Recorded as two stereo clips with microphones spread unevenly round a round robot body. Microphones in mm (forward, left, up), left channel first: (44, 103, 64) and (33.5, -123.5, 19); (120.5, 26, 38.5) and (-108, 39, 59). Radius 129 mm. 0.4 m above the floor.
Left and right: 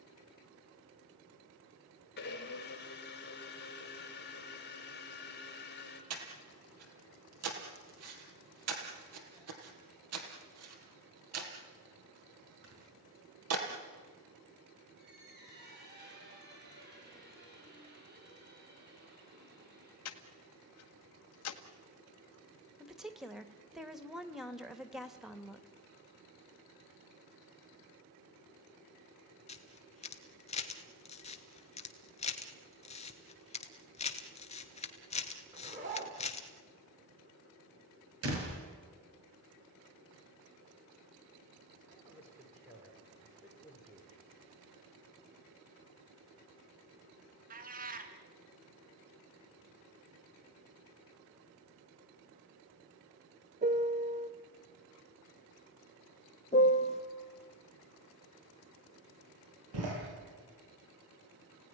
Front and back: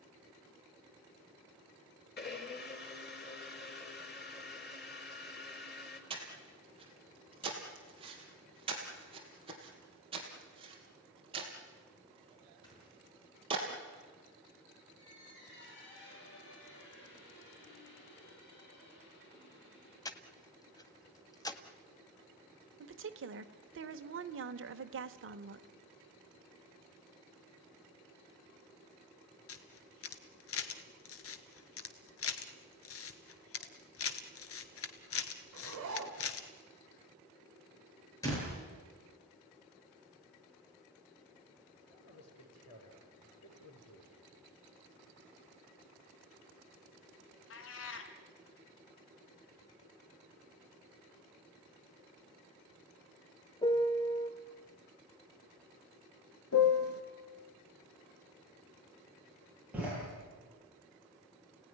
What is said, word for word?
In particular, there is one yonder of a Gascon look.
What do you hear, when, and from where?
2.2 s a blender: 40° left, 4 m
6.1 s breathing: 115° right, 3.5 m
12.6 s snoring: 75° right, 7 m
15.0 s a squeak: 50° right, 7.5 m
20.1 s breathing: 70° left, 1.8 m
22.8 s a woman speaking: 170° right, 1.4 m
29.5 s a camera shutter: 25° left, 1.6 m
35.5 s a zipper: 150° right, 3 m
38.2 s a door slam: 80° right, 7 m
41.9 s a man speaking: 15° right, 8 m
47.5 s a cat meowing: 40° right, 2 m
53.6 s a piano: 65° right, 1.7 m
56.5 s a piano: 25° left, 1.4 m
59.7 s a door slam: 100° right, 9.5 m